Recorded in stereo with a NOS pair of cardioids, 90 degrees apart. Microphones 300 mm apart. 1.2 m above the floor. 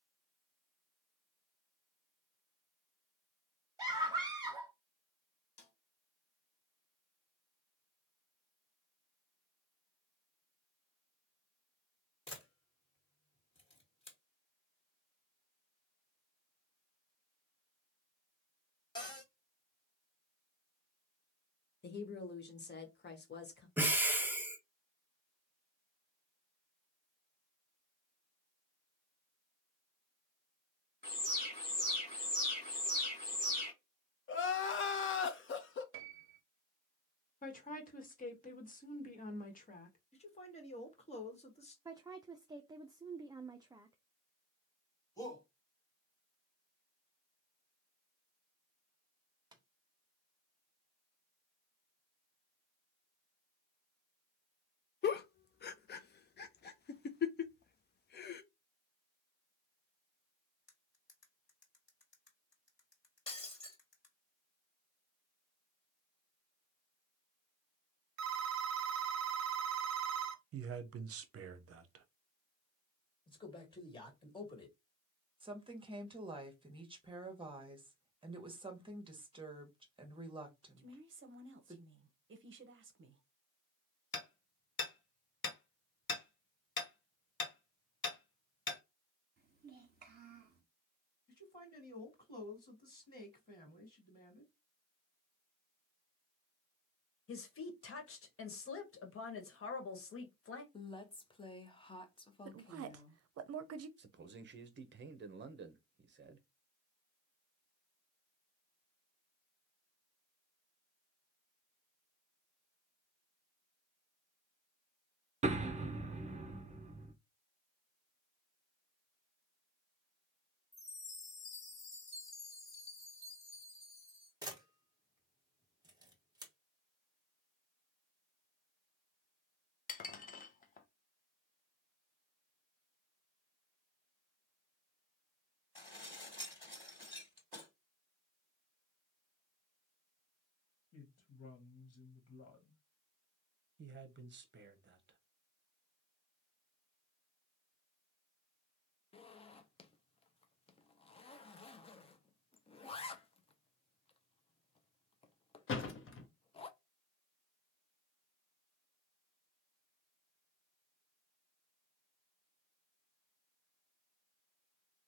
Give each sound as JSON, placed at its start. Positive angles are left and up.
{"t": 3.8, "sound": "a scream", "azimuth_deg": -15, "distance_m": 1.7}
{"t": 5.6, "sound": "a snare drum", "azimuth_deg": 50, "distance_m": 1.4}
{"t": 12.3, "sound": "a camera shutter", "azimuth_deg": 20, "distance_m": 1.8}
{"t": 18.9, "sound": "a cupboard door", "azimuth_deg": 15, "distance_m": 1.8}
{"t": 21.8, "sound": "a woman speaking", "azimuth_deg": 35, "distance_m": 1.4}
{"t": 23.8, "sound": "breathing", "azimuth_deg": -5, "distance_m": 0.6}
{"t": 31.0, "sound": "an alarm", "azimuth_deg": 25, "distance_m": 2.0}
{"t": 34.3, "sound": "crying", "azimuth_deg": 40, "distance_m": 0.9}
{"t": 35.9, "sound": "a piano", "azimuth_deg": -45, "distance_m": 0.6}
{"t": 37.4, "sound": "a woman speaking", "azimuth_deg": 30, "distance_m": 1.5}
{"t": 40.1, "sound": "a man speaking", "azimuth_deg": 20, "distance_m": 1.6}
{"t": 41.9, "sound": "a woman speaking", "azimuth_deg": -15, "distance_m": 0.5}
{"t": 45.2, "sound": "a shout", "azimuth_deg": 10, "distance_m": 2.0}
{"t": 49.5, "sound": "tapping", "azimuth_deg": -15, "distance_m": 1.6}
{"t": 55.0, "sound": "a giggle", "azimuth_deg": 35, "distance_m": 0.6}
{"t": 60.7, "sound": "cutlery clinking", "azimuth_deg": 25, "distance_m": 1.9}
{"t": 63.3, "sound": "breaking glass", "azimuth_deg": 20, "distance_m": 2.0}
{"t": 68.2, "sound": "a phone ringing", "azimuth_deg": -65, "distance_m": 0.5}
{"t": 70.5, "sound": "a man speaking", "azimuth_deg": -55, "distance_m": 0.7}
{"t": 73.3, "sound": "a man speaking", "azimuth_deg": 15, "distance_m": 2.0}
{"t": 75.4, "sound": "a woman speaking", "azimuth_deg": -20, "distance_m": 1.3}
{"t": 80.8, "sound": "a woman speaking", "azimuth_deg": -45, "distance_m": 0.9}
{"t": 84.1, "sound": "hammering", "azimuth_deg": 40, "distance_m": 1.3}
{"t": 89.4, "sound": "a child speaking", "azimuth_deg": -35, "distance_m": 1.5}
{"t": 91.3, "sound": "a man speaking", "azimuth_deg": 15, "distance_m": 2.0}
{"t": 97.3, "sound": "a woman speaking", "azimuth_deg": 50, "distance_m": 1.4}
{"t": 100.7, "sound": "a woman speaking", "azimuth_deg": 15, "distance_m": 1.0}
{"t": 102.5, "sound": "a woman speaking", "azimuth_deg": -55, "distance_m": 0.7}
{"t": 104.0, "sound": "a man speaking", "azimuth_deg": -40, "distance_m": 0.8}
{"t": 115.4, "sound": "an explosion", "azimuth_deg": -25, "distance_m": 0.7}
{"t": 120.7, "sound": "a chime", "azimuth_deg": 25, "distance_m": 2.0}
{"t": 124.4, "sound": "a camera shutter", "azimuth_deg": -15, "distance_m": 1.5}
{"t": 129.9, "sound": "dishes clattering", "azimuth_deg": 30, "distance_m": 0.6}
{"t": 135.8, "sound": "dishes clattering", "azimuth_deg": 15, "distance_m": 2.0}
{"t": 140.9, "sound": "a woman speaking", "azimuth_deg": 45, "distance_m": 1.4}
{"t": 143.8, "sound": "a man speaking", "azimuth_deg": -40, "distance_m": 1.0}
{"t": 149.1, "sound": "a zipper", "azimuth_deg": 20, "distance_m": 0.5}
{"t": 155.7, "sound": "a door slam", "azimuth_deg": 45, "distance_m": 0.9}